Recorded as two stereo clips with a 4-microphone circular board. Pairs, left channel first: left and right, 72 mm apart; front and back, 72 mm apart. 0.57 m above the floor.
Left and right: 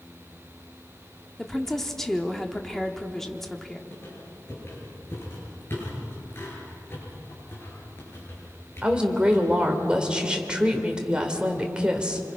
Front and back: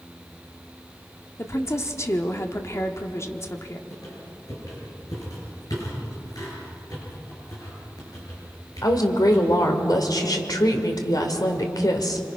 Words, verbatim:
The princess, too, had prepared provisions for Pierre. I was in great alarm lest she should treat me to the Icelandic kiss.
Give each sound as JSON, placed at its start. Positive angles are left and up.
{"t": 1.4, "sound": "a woman speaking", "azimuth_deg": 5, "distance_m": 1.4}
{"t": 3.9, "sound": "a squeak", "azimuth_deg": 35, "distance_m": 7.5}
{"t": 8.8, "sound": "a woman speaking", "azimuth_deg": -15, "distance_m": 2.0}